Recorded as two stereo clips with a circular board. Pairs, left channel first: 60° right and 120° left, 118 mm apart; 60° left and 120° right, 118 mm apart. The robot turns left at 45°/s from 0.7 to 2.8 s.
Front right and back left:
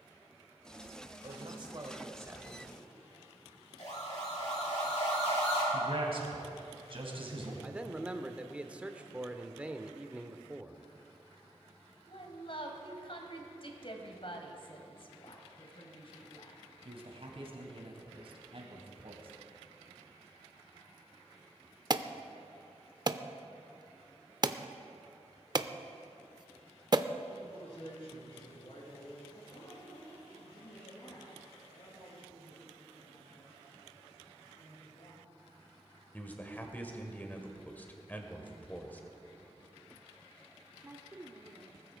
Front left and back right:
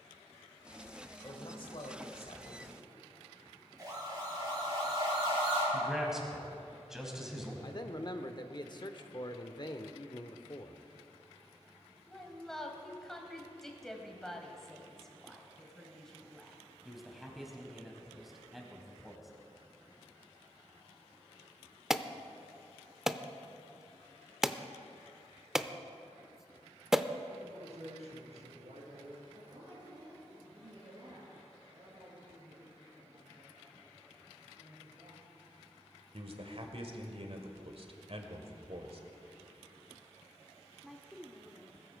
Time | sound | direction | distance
1.2 | a man speaking | 105° left | 2 m
3.8 | a siren | 65° right | 6.5 m
5.7 | a man speaking | 155° left | 3 m
7.6 | a man speaking | 45° left | 0.9 m
12.1 | a woman speaking | 25° right | 2.0 m
16.9 | a man speaking | 150° left | 2.5 m
21.9 | an alarm | 155° left | 0.5 m
27.4 | a man speaking | 100° right | 5 m
29.3 | a woman speaking | 70° right | 7 m
36.1 | a man speaking | 135° right | 1.7 m
40.8 | a woman speaking | 150° left | 1.0 m